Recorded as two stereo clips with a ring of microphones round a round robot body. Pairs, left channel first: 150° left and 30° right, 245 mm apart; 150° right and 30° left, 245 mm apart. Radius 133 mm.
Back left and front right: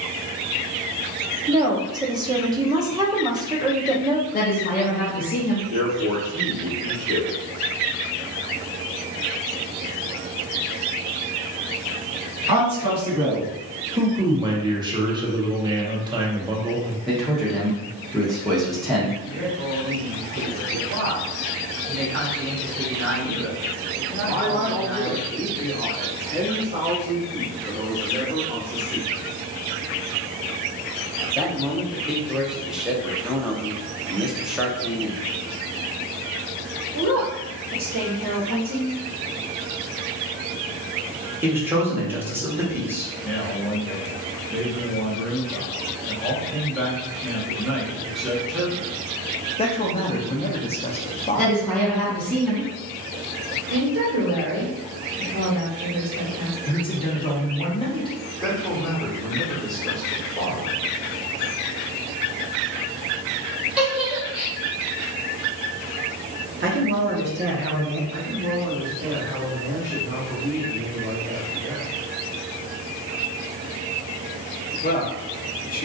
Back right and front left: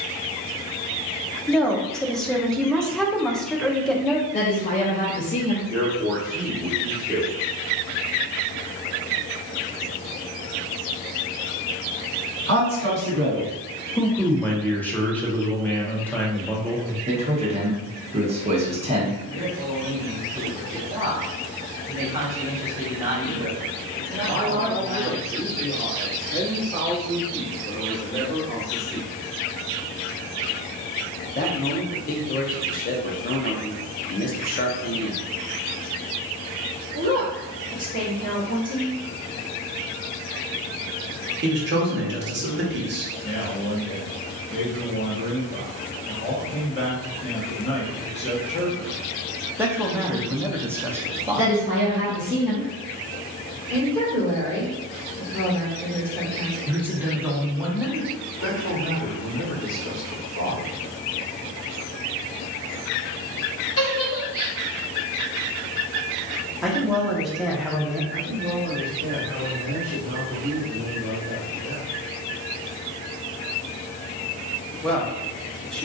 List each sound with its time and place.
1.5 s a woman speaking: 70° right, 0.6 m
4.3 s a woman speaking: 175° left, 0.7 m
5.7 s a man speaking: 80° right, 2.0 m
12.5 s a man speaking: 35° left, 1.7 m
14.0 s a man speaking: 75° right, 0.8 m
17.1 s a man speaking: 60° left, 1.0 m
19.2 s a man speaking: 45° right, 1.6 m
24.2 s a man speaking: 85° right, 1.9 m
31.2 s a man speaking: 115° right, 0.7 m
36.9 s a woman speaking: 5° right, 1.4 m
41.4 s a man speaking: 50° left, 1.0 m
43.2 s a man speaking: 120° right, 1.0 m
49.6 s a man speaking: 105° left, 0.7 m
51.4 s a woman speaking: 125° right, 1.9 m
53.7 s a woman speaking: 70° right, 1.6 m
56.7 s a man speaking: 105° left, 1.0 m
58.4 s a man speaking: 125° right, 1.4 m
63.8 s a giggle: 115° right, 1.6 m
66.6 s a man speaking: 60° right, 0.9 m
68.1 s a man speaking: 10° left, 1.4 m
74.8 s a man speaking: 125° left, 0.7 m